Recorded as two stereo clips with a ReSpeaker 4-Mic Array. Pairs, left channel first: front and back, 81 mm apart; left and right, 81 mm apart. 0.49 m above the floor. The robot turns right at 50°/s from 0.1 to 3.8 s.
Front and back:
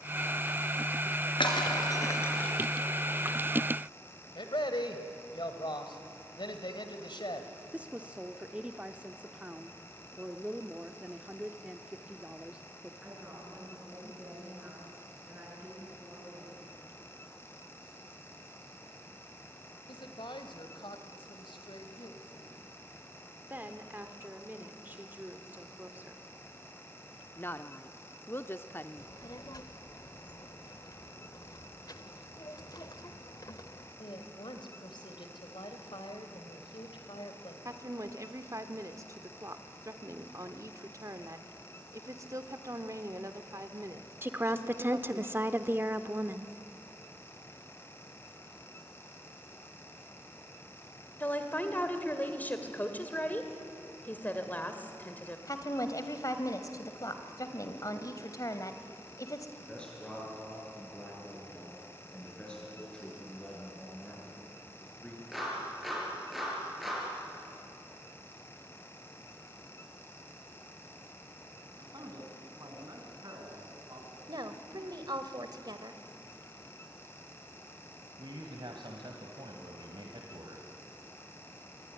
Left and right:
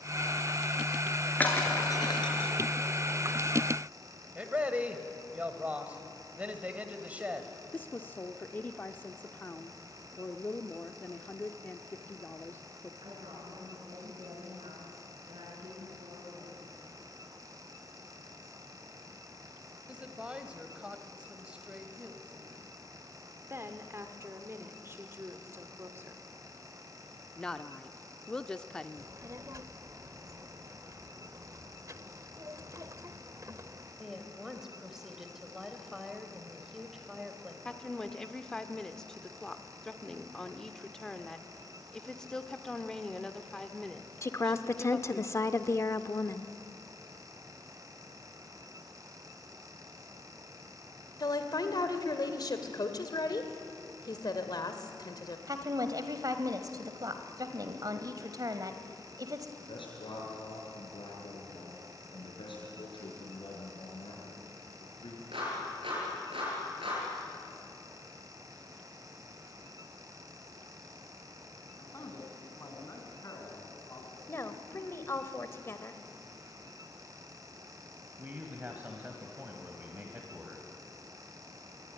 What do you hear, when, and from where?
1.4 s breaking glass: 20° left, 4 m; by 2.5 s 75° left, 4 m
4.3 s a man speaking: 15° right, 2 m
7.7 s a woman speaking: 125° left, 0.9 m
13.0 s a woman speaking: 110° right, 6.5 m
19.9 s a woman speaking: 15° right, 2 m
23.5 s a woman speaking: 130° right, 1.7 m
27.4 s a woman speaking: 20° left, 0.7 m
29.0 s a child speaking: 40° right, 0.8 m
34.0 s a woman speaking: 5° right, 2.5 m
37.6 s a woman speaking: 170° left, 1.4 m
44.2 s a woman speaking: 130° left, 1.0 m
51.2 s a woman speaking: 65° left, 2 m
55.5 s a woman speaking: 45° right, 2 m
59.6 s a man speaking: 75° left, 8 m
65.3 s a clap: 95° right, 8 m
71.8 s a man speaking: 140° left, 4.5 m
74.3 s a woman speaking: 150° left, 1.7 m
78.2 s a man speaking: 155° right, 2 m